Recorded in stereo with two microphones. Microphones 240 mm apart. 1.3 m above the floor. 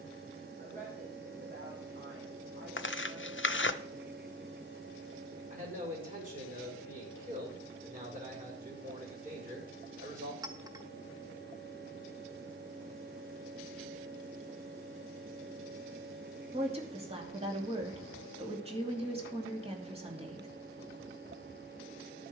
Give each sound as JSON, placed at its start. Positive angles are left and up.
{"t": 0.6, "sound": "a woman speaking", "side_deg": -35, "distance_m": 3.5}
{"t": 2.8, "sound": "tearing paper", "side_deg": 60, "distance_m": 0.5}
{"t": 5.5, "sound": "a man speaking", "side_deg": -35, "distance_m": 6.0}
{"t": 10.4, "sound": "a clink", "side_deg": -15, "distance_m": 1.2}
{"t": 16.5, "sound": "a woman speaking", "side_deg": -25, "distance_m": 2.5}